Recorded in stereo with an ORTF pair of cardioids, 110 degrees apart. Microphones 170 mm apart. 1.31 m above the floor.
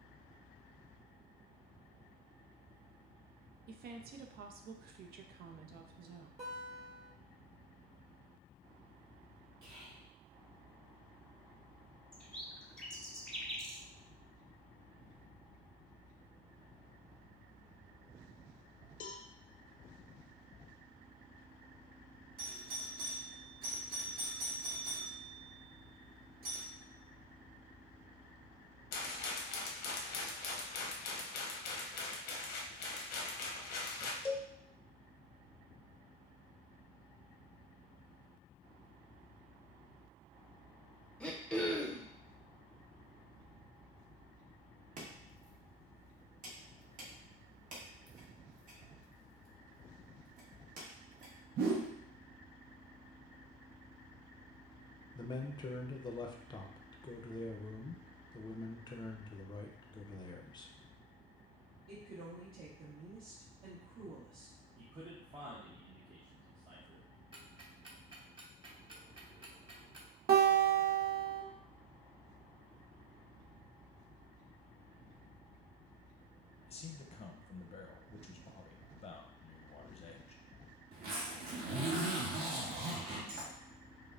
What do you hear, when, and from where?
3.7 s a woman speaking: 65° right, 0.6 m
6.4 s a guitar: 40° right, 1.3 m
9.6 s whispering: 60° right, 1.5 m
12.1 s a bird: 5° left, 0.8 m
19.0 s a cowbell: 55° left, 0.7 m
22.4 s a doorbell: 60° right, 1.5 m
28.9 s a rattle: 70° left, 0.9 m
34.2 s a cowbell: 15° left, 0.6 m
41.2 s throat clearing: 5° left, 0.7 m
45.0 s chopping: 50° right, 1.3 m
51.6 s a whoosh: 60° right, 0.9 m
55.1 s a man speaking: 25° left, 0.7 m
61.9 s a woman speaking: 60° right, 1.4 m
64.8 s a man speaking: 45° right, 1.0 m
67.3 s ticking: 30° right, 1.0 m
70.3 s a guitar: 70° right, 0.8 m
76.7 s a man speaking: 35° left, 0.8 m
80.9 s a zipper: 65° right, 1.6 m